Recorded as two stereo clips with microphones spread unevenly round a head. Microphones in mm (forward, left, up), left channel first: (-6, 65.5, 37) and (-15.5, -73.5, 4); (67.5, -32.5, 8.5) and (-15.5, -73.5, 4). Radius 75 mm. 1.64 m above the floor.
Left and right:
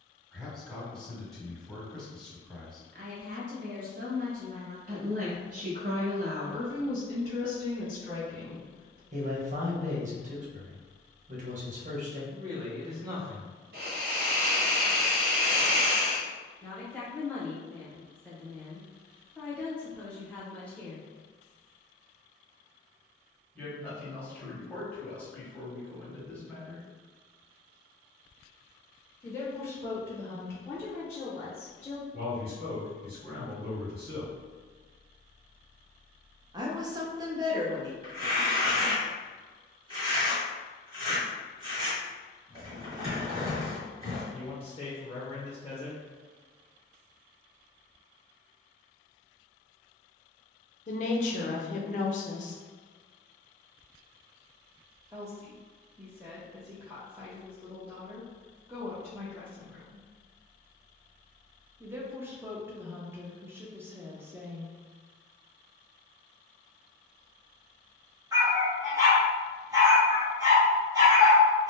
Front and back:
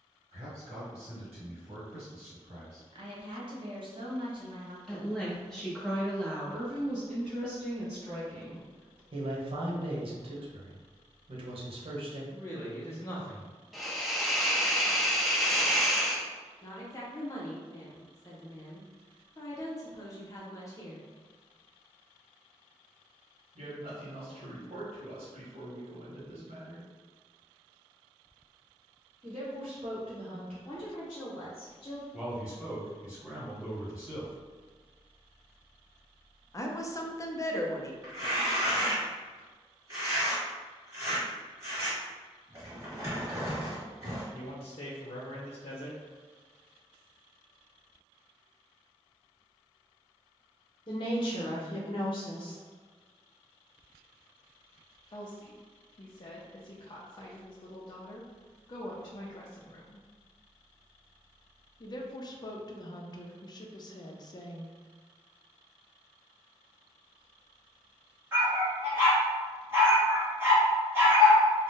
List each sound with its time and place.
0.3 s a man speaking: 175° left, 1.4 m
2.9 s a woman speaking: 125° right, 1.0 m
4.9 s a woman speaking: 60° right, 0.7 m
6.5 s a woman speaking: 115° left, 1.2 m
9.1 s a man speaking: 130° right, 0.9 m
12.3 s a man speaking: 30° right, 0.7 m
13.7 s a hiss: 60° right, 0.7 m
16.6 s a woman speaking: 30° left, 0.7 m
23.6 s a man speaking: 160° left, 1.2 m
29.2 s a woman speaking: 155° left, 1.0 m
30.6 s a woman speaking: 35° left, 0.7 m
32.1 s a man speaking: 90° right, 1.2 m
36.5 s a woman speaking: 30° right, 0.6 m
38.0 s tearing paper: 145° right, 1.6 m
44.3 s a man speaking: 20° left, 0.6 m
50.9 s a woman speaking: 65° left, 0.6 m
55.1 s a woman speaking: 15° right, 0.5 m
61.8 s a woman speaking: 15° right, 0.5 m
68.3 s a dog barking: 165° right, 1.1 m